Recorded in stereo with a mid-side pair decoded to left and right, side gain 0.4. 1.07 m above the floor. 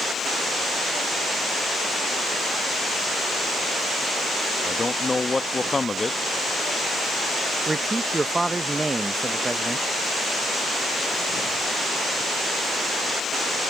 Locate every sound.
4.6 s a man speaking: 25° left
7.7 s a man speaking: 25° right